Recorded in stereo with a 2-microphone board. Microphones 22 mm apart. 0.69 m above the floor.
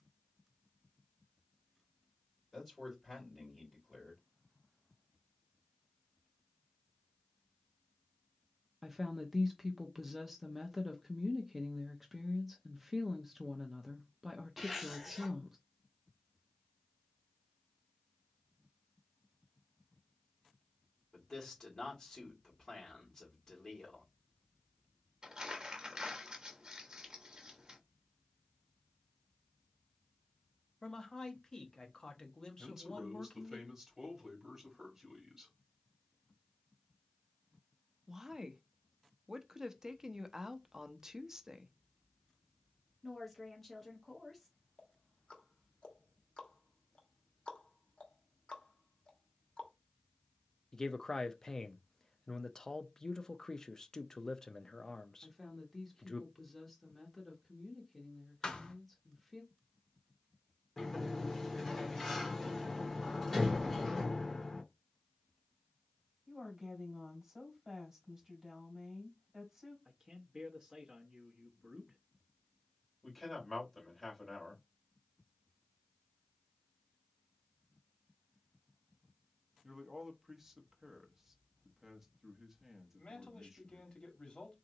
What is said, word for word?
That's worth patenting, he declared. I found that these people possess the method of communicating their experience and feelings to one another by articulate sounds. But this did not suit the plans of Delisle. From a high peak, I caught a glimpse Hence of one arose working the famous Twelve Labors of Hercules. Why? What could have taken you out on Tuesday? Nora's grandchildren, of course. He gave a cry of pain, and when the tall, beautiful creature stooped to lift him in her arms, I found that these people drew... possess the method of communicating their experience and feel. You are getting on so fast, Mister Delamain. That's so. I can't bear the sight on you, you brute. We cannot mount them in half an hour. Nearly all the priests of Paris who passed through his hands. Mantelish began to get results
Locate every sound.
2.5 s a man speaking: 10° left (ahead or behind), 2.5 m
8.8 s a woman speaking: 10° right (ahead or behind), 0.6 m
14.6 s a zipper: 5° right (ahead or behind), 2 m
21.1 s a man speaking: 20° left (ahead or behind), 2.5 m
25.2 s crumpling: 35° right (ahead or behind), 1.2 m
30.8 s a man speaking: 30° left (ahead or behind), 1.0 m
32.6 s a man speaking: 15° right (ahead or behind), 2.5 m
38.1 s a woman speaking: 20° right (ahead or behind), 0.6 m
43.0 s a woman speaking: 5° left (ahead or behind), 1.1 m
44.8 s ticking: 55° left (ahead or behind), 1.3 m
50.7 s a man speaking: 25° left (ahead or behind), 0.5 m
55.2 s a woman speaking: 5° left (ahead or behind), 1.0 m
58.4 s a thud: 35° left (ahead or behind), 1.2 m
60.8 s a sliding door: 15° left (ahead or behind), 1.7 m
66.3 s a woman speaking: 15° right (ahead or behind), 2.5 m
69.8 s a man speaking: 15° right (ahead or behind), 0.9 m
73.0 s a man speaking: 10° left (ahead or behind), 2.5 m
79.6 s a man speaking: 15° right (ahead or behind), 1.0 m
83.0 s a man speaking: 50° left (ahead or behind), 1.5 m